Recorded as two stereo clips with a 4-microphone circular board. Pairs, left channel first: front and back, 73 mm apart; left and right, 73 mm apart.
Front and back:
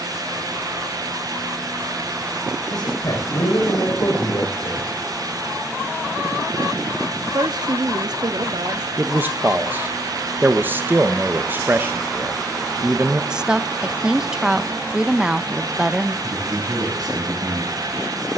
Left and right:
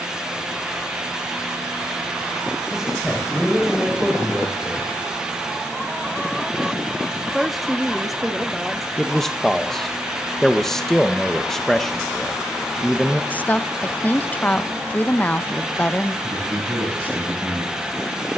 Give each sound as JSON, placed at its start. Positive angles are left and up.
{"t": 2.7, "sound": "a man speaking", "azimuth_deg": -5, "distance_m": 4.5}
{"t": 7.3, "sound": "a woman speaking", "azimuth_deg": 180, "distance_m": 1.1}
{"t": 9.0, "sound": "a man speaking", "azimuth_deg": 170, "distance_m": 0.8}
{"t": 13.3, "sound": "a woman speaking", "azimuth_deg": 120, "distance_m": 0.6}
{"t": 16.2, "sound": "a man speaking", "azimuth_deg": -145, "distance_m": 6.0}